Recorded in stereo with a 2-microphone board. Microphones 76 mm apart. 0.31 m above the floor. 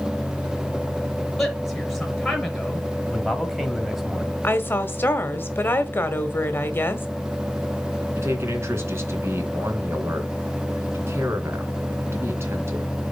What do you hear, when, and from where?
1.4 s a woman speaking: centre (ahead or behind), 5 m
3.1 s a man speaking: centre (ahead or behind), 1.7 m
4.4 s a woman speaking: 30° left (ahead or behind), 1.2 m
8.2 s a man speaking: 35° right (ahead or behind), 2.5 m